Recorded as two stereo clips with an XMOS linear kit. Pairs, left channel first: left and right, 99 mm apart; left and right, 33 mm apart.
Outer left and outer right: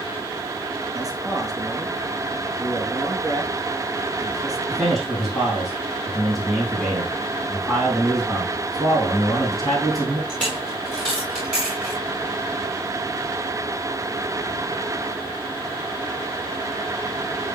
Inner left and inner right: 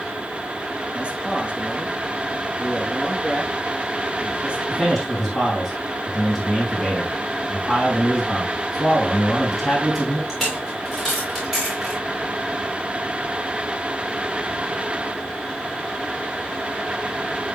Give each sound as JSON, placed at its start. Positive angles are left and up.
{"t": 0.9, "sound": "a man speaking", "side_deg": -40, "distance_m": 1.8}
{"t": 4.7, "sound": "a man speaking", "side_deg": 5, "distance_m": 4.5}
{"t": 10.3, "sound": "a dropped coin", "side_deg": 5, "distance_m": 4.0}